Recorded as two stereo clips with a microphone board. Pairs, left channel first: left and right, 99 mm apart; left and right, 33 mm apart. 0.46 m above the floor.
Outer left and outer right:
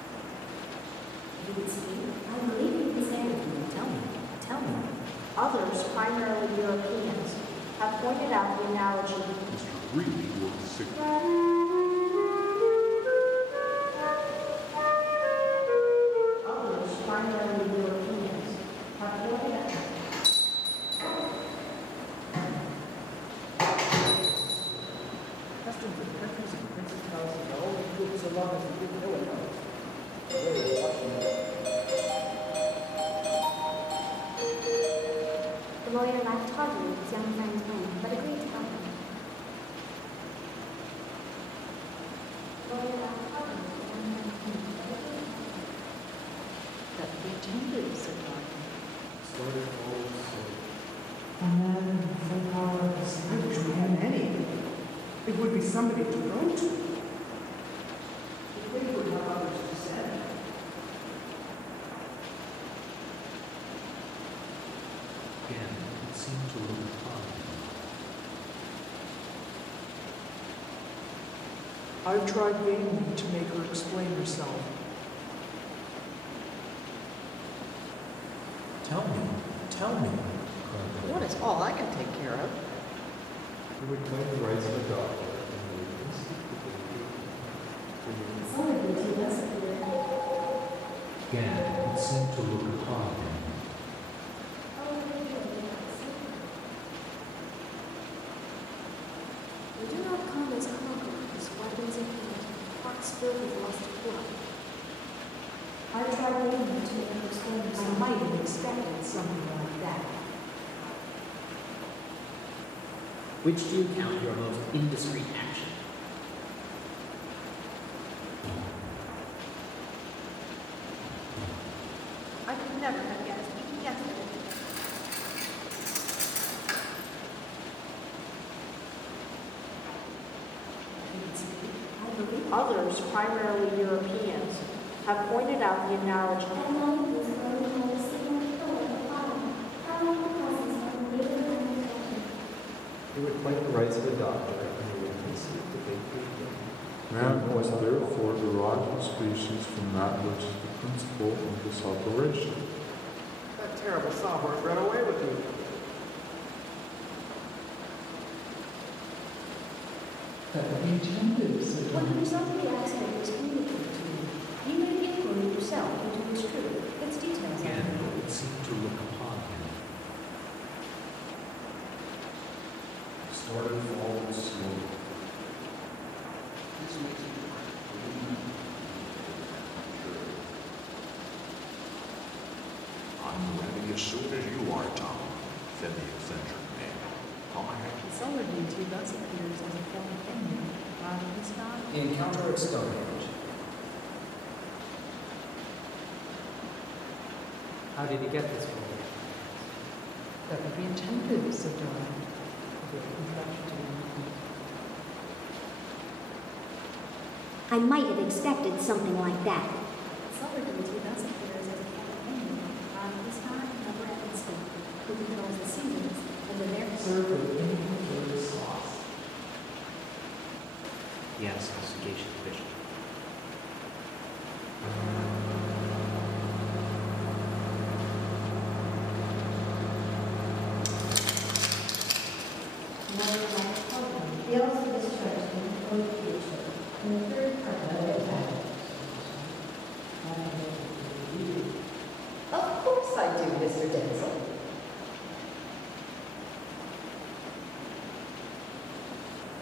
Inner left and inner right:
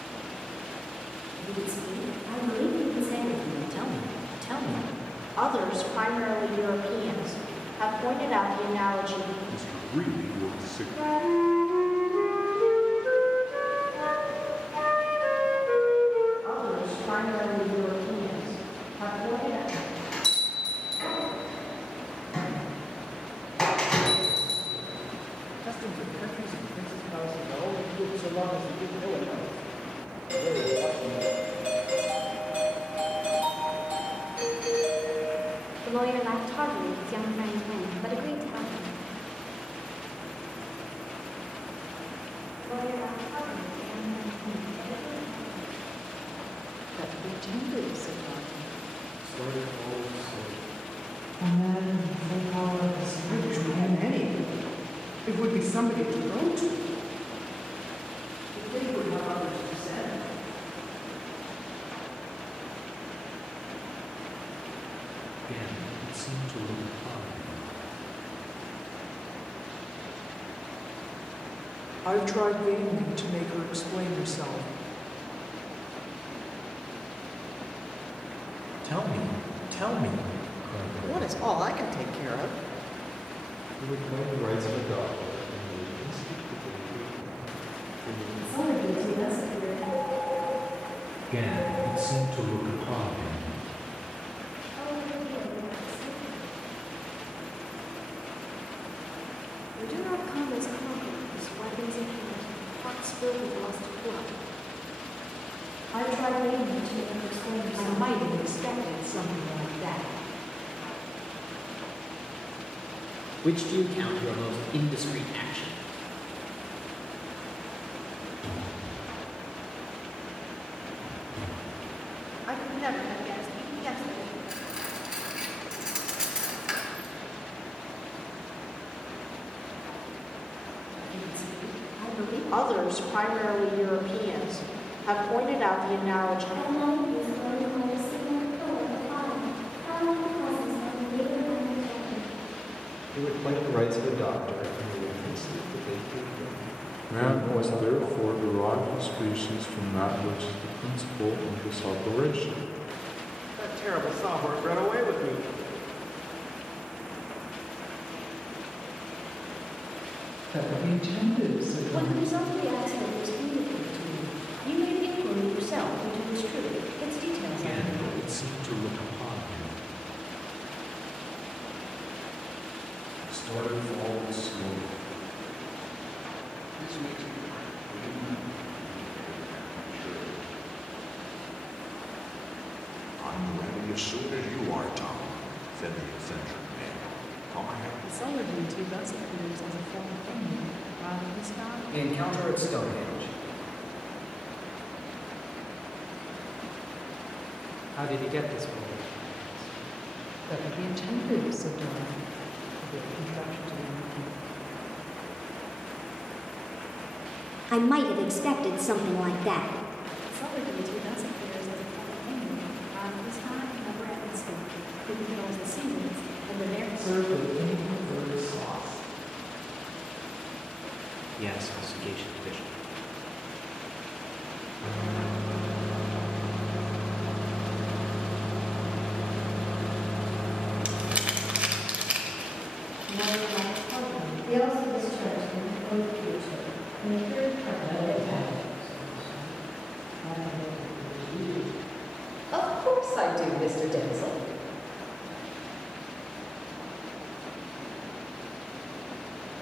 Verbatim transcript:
You would see, I believe you can say it to me. Tell me. Tell me. Others, primarily Europeans, have pointed out the analogy. Mister Greeley worked sick. Others, primarily Europeans, have pointed out. Testing for countries and principalities and all the people so long as you didn't know it. The lawyer laughed heartily at his young friend's whim, but agreed to help him. The lawyer laughed heartily at his young friend's whim, but agreed to help him. That would be tender, said Martin. Started all of a sudden. And then they call it a Swedish man anyway. It would be somebody to go to. If they would have others to send. Again, it seemed to look hard. I've tried vainly to make her explain herself. Tell me, tell me, cried. What is all I can take care of? You would claim the rights of a doctor and you would instinctively Again, it seemed to look upon him. We do not come as conquerors, weapons in hand, hearts filled with lost blood. I tried vainly to understand. I might have expected something like that. Which do you count your most indiscreet action? I could never have guessed, even yesterday. I believe others, primarily Europeans, have pointed out the analogy. You would claim the rights of a doctor and you would concede that they treat them. Man must therefore derive his species from that which is the principle of this operation. That terrible sovereign ran away with me. That would be intended. When the result of the accident was communicated to you, you made inquiry yourself into its truth, its details. And it seemed to look upon him. Started falling slowly. This makes me I'm ready as soon as you are, Tom, said the eccentric man. Come ahead. Sovereignty thus appears as a form of envy, rather than sky. The encounter at Stonehenge. How did he get this far? That would be intended, said Darwin. I might have expected something like that. Sovereignty thus appears as a form of envy, rather than sky, never at instinct, who controls the seasons and the air. Serve with any preferred sauce. Yes, investigation division. The else of this churchman, or the future, and the third part of it. Of course I do, Mister Denzel.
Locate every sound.
1.4 s a woman speaking: 55° right (ahead or behind), 3 m
3.7 s a man speaking: 25° right (ahead or behind), 1.3 m
5.4 s a woman speaking: 25° right (ahead or behind), 1.6 m
9.5 s a man speaking: 5° left (ahead or behind), 0.8 m
11.0 s a flute: 30° right (ahead or behind), 0.8 m
16.4 s a woman speaking: 40° left (ahead or behind), 2 m
19.7 s a bell: 10° left (ahead or behind), 3.5 m
25.5 s a man speaking: 30° left (ahead or behind), 1.0 m
30.3 s a doorbell: 60° right (ahead or behind), 3.5 m
35.9 s a woman speaking: 35° right (ahead or behind), 1.2 m
42.6 s a woman speaking: 65° right (ahead or behind), 3 m
47.0 s a woman speaking: centre (ahead or behind), 1.2 m
49.1 s a man speaking: 40° right (ahead or behind), 0.9 m
51.4 s a woman speaking: 20° left (ahead or behind), 3 m
53.3 s a woman speaking: 40° right (ahead or behind), 1.5 m
58.5 s a man speaking: 50° left (ahead or behind), 3 m
65.5 s a man speaking: 10° right (ahead or behind), 0.9 m
72.0 s a woman speaking: 5° left (ahead or behind), 1.2 m
78.8 s a man speaking: 55° right (ahead or behind), 1.4 m
81.1 s a man speaking: 10° right (ahead or behind), 0.9 m
83.8 s a man speaking: 10° right (ahead or behind), 1.3 m
88.4 s a woman speaking: 65° left (ahead or behind), 3 m
89.8 s a phone ringing: 10° left (ahead or behind), 1.2 m
91.3 s a man speaking: 45° right (ahead or behind), 1.2 m
94.8 s a woman speaking: 10° left (ahead or behind), 3.5 m
99.8 s a woman speaking: 35° left (ahead or behind), 1.1 m
105.9 s a woman speaking: 40° left (ahead or behind), 3 m
107.7 s a woman speaking: 40° right (ahead or behind), 1.8 m
113.4 s a man speaking: 25° left (ahead or behind), 0.9 m
118.4 s a cupboard door: 30° right (ahead or behind), 2.5 m
122.5 s a woman speaking: 5° right (ahead or behind), 1.3 m
124.5 s cutlery clinking: 25° right (ahead or behind), 2 m
131.0 s a woman speaking: 45° left (ahead or behind), 1.5 m
132.5 s a woman speaking: 20° left (ahead or behind), 1.2 m
136.6 s a woman speaking: centre (ahead or behind), 3 m
143.2 s a man speaking: 25° left (ahead or behind), 1.5 m
147.1 s a man speaking: 20° left (ahead or behind), 0.7 m
153.6 s a man speaking: 35° right (ahead or behind), 1.0 m
160.5 s a woman speaking: 60° right (ahead or behind), 3.5 m
161.9 s a woman speaking: 40° right (ahead or behind), 2 m
167.6 s a man speaking: 10° right (ahead or behind), 0.8 m
173.2 s a man speaking: 20° left (ahead or behind), 2 m
176.8 s a man speaking: 40° right (ahead or behind), 1.6 m
183.2 s a man speaking: 5° right (ahead or behind), 1.0 m
188.0 s a woman speaking: 10° right (ahead or behind), 0.8 m
191.9 s a man speaking: 60° left (ahead or behind), 1.7 m
198.0 s a man speaking: 15° left (ahead or behind), 0.8 m
200.5 s a woman speaking: 5° right (ahead or behind), 1.4 m
202.8 s a man speaking: 50° right (ahead or behind), 1.7 m
207.7 s a woman speaking: 10° right (ahead or behind), 0.7 m
210.2 s a woman speaking: 25° right (ahead or behind), 1.4 m
216.9 s a woman speaking: 60° right (ahead or behind), 2 m
221.4 s a man speaking: 5° right (ahead or behind), 0.8 m
224.8 s a microwave: 15° left (ahead or behind), 1.2 m
230.8 s crumpling: 45° right (ahead or behind), 1.0 m
233.1 s a woman speaking: 45° left (ahead or behind), 3 m
234.4 s a woman speaking: 5° left (ahead or behind), 3 m
237.8 s a man speaking: 30° left (ahead or behind), 3 m
242.5 s a woman speaking: 20° right (ahead or behind), 1.8 m